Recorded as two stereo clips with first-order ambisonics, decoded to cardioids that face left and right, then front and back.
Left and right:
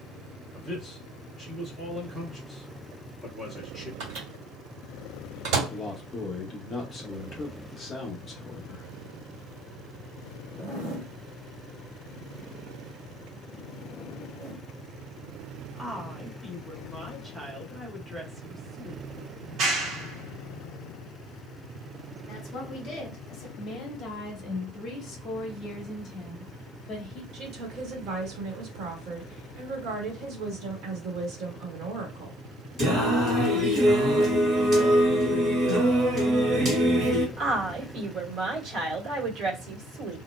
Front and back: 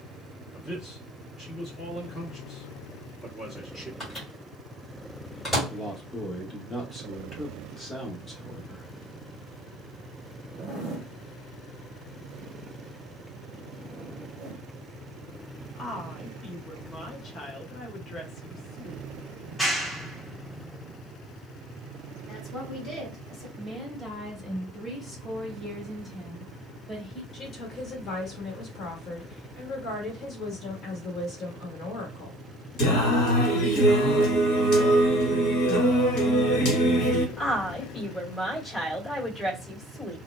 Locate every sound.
0.5 s a man speaking: 45° right, 1.1 m
4.0 s a microwave: 80° right, 1.2 m
5.7 s a man speaking: 65° left, 0.6 m
10.5 s a zipper: 95° right, 1.6 m
15.8 s a woman speaking: 15° right, 0.6 m
19.4 s a clap: 85° right, 0.6 m
22.2 s a woman speaking: 60° left, 1.2 m
23.6 s a woman speaking: 85° left, 0.8 m
27.3 s a woman speaking: 60° right, 1.2 m
32.8 s singing: 25° right, 1.1 m
37.4 s a woman speaking: 70° right, 1.2 m